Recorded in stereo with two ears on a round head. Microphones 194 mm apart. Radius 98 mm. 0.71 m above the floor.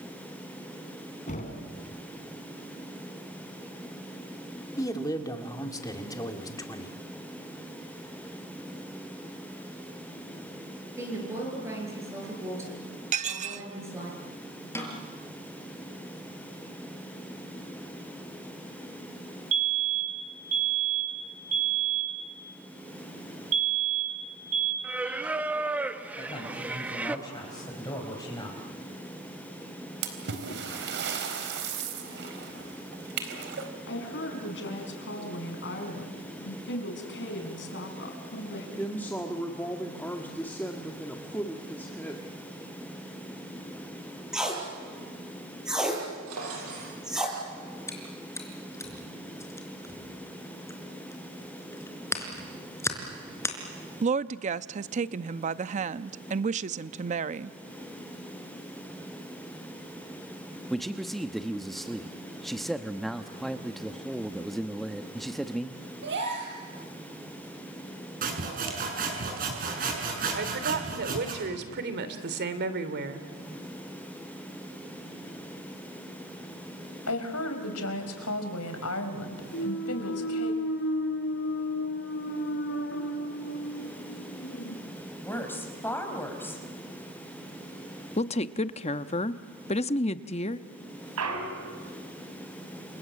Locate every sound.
1.3 s knocking: 35° left (ahead or behind), 4.5 m
4.8 s a man speaking: 15° left (ahead or behind), 2.5 m
11.0 s a woman speaking: 15° right (ahead or behind), 10 m
13.1 s dishes clattering: 35° right (ahead or behind), 0.9 m
14.8 s a snare drum: 10° left (ahead or behind), 4.5 m
19.5 s a fire alarm: 30° right (ahead or behind), 8 m
24.8 s singing: 5° right (ahead or behind), 1.0 m
26.2 s a man speaking: 15° left (ahead or behind), 4 m
30.0 s a splash: 55° right (ahead or behind), 4 m
33.9 s a woman speaking: 60° left (ahead or behind), 5.5 m
38.8 s a woman speaking: 10° left (ahead or behind), 1.8 m
44.3 s tape being pulled: 5° right (ahead or behind), 6.5 m
46.3 s a drawer: 75° right (ahead or behind), 9 m
47.9 s chewing: 15° left (ahead or behind), 4 m
54.0 s a woman speaking: 35° right (ahead or behind), 0.6 m
60.7 s a man speaking: centre (ahead or behind), 0.9 m
66.0 s a gasp: 60° right (ahead or behind), 9 m
68.2 s sawing: 40° right (ahead or behind), 6.5 m
70.3 s a woman speaking: 50° right (ahead or behind), 3 m
77.1 s a woman speaking: 75° left (ahead or behind), 4.5 m
79.5 s a clunk: 65° left (ahead or behind), 3.5 m
85.2 s a woman speaking: 10° left (ahead or behind), 4.5 m
88.2 s a woman speaking: 30° left (ahead or behind), 0.8 m
91.2 s a clunk: 80° right, 5.5 m